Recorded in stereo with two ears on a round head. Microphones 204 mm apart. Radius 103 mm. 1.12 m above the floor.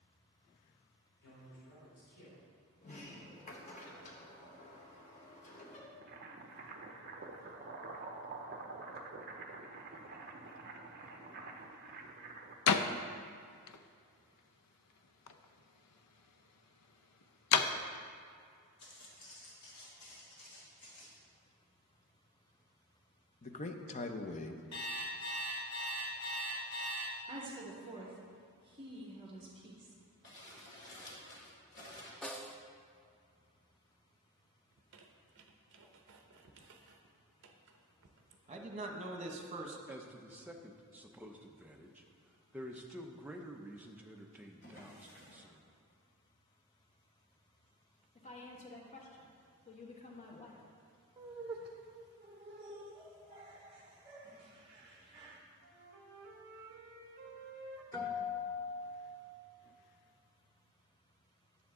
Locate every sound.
1.2 s a man speaking: 55° left (ahead or behind), 3 m
2.8 s a sliding door: 35° left (ahead or behind), 1.2 m
6.0 s boiling: 40° right (ahead or behind), 0.7 m
12.7 s a door slam: 80° left, 0.5 m
18.8 s footsteps: 55° left (ahead or behind), 2.0 m; by 21.2 s 75° left (ahead or behind), 4 m
23.4 s a man speaking: 30° left (ahead or behind), 0.6 m
24.7 s an alarm clock: 80° left, 2.5 m
27.3 s a woman speaking: 20° right (ahead or behind), 1.1 m
30.2 s crumpling: 55° left (ahead or behind), 2 m
32.2 s a snare drum: 5° left (ahead or behind), 0.6 m
34.7 s a squeak: 55° right (ahead or behind), 0.7 m
38.5 s a man speaking: 30° right (ahead or behind), 0.9 m
39.9 s a man speaking: 5° right (ahead or behind), 0.6 m
44.6 s a drawer: 60° left (ahead or behind), 2.5 m
48.1 s a woman speaking: 30° left (ahead or behind), 1.3 m
51.2 s laughter: 25° right (ahead or behind), 0.7 m
55.6 s a flute: 45° right (ahead or behind), 1.0 m
57.9 s a guitar: 15° left (ahead or behind), 1.5 m